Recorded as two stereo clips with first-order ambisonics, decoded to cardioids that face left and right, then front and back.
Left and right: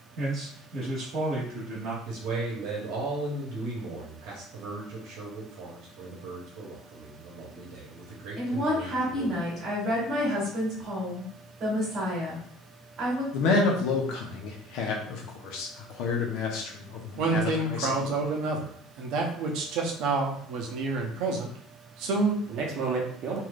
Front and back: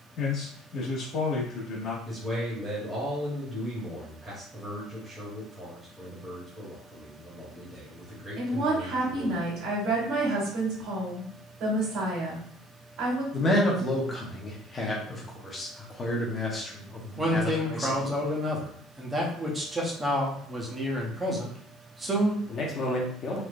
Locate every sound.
0.2 s a man speaking: 50° right, 1.1 m
2.0 s a man speaking: 95° right, 1.0 m
8.4 s a woman speaking: 150° right, 1.7 m
13.3 s a man speaking: 70° left, 0.8 m
17.2 s a man speaking: 105° right, 0.7 m
22.5 s a man speaking: 55° right, 0.8 m